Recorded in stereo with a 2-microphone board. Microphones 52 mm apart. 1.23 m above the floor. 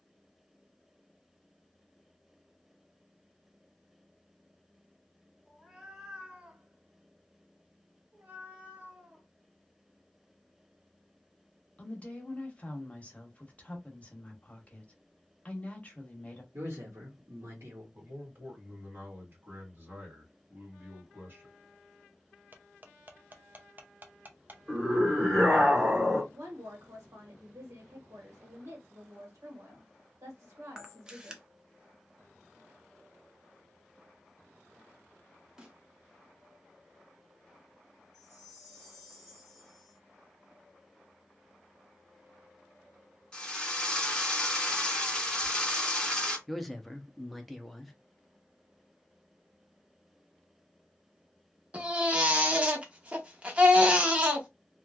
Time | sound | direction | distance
5.5 | a cat meowing | 5° right (ahead or behind) | 1.0 m
11.8 | a woman speaking | 30° left (ahead or behind) | 0.9 m
16.5 | a man speaking | 55° right (ahead or behind) | 1.1 m
17.9 | a man speaking | 40° right (ahead or behind) | 1.8 m
22.5 | cutlery clinking | 35° right (ahead or behind) | 0.5 m
24.7 | a scream | 10° right (ahead or behind) | 1.6 m
26.3 | a woman speaking | 65° right (ahead or behind) | 1.3 m
30.8 | a camera shutter | 15° right (ahead or behind) | 0.5 m
35.6 | a snare drum | 15° right (ahead or behind) | 0.8 m
38.1 | a chime | 5° right (ahead or behind) | 1.7 m
43.3 | a drill | 15° left (ahead or behind) | 1.6 m
46.5 | a man speaking | centre (ahead or behind) | 0.7 m
51.7 | a baby crying | 25° right (ahead or behind) | 0.8 m